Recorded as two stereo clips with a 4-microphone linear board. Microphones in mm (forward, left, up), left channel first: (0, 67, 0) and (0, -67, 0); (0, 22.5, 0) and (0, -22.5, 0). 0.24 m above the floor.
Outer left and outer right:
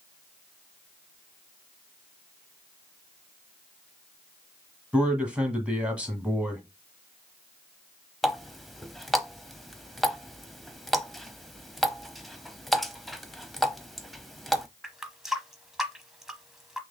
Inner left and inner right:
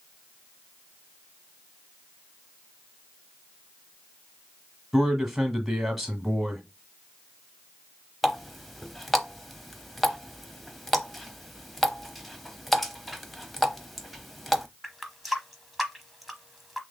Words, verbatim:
Dora defended the absent boy.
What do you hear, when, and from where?
4.9 s a man speaking: 10° right (ahead or behind), 1.8 m
8.2 s a running tap: centre (ahead or behind), 0.8 m
14.8 s a running tap: 5° right (ahead or behind), 0.8 m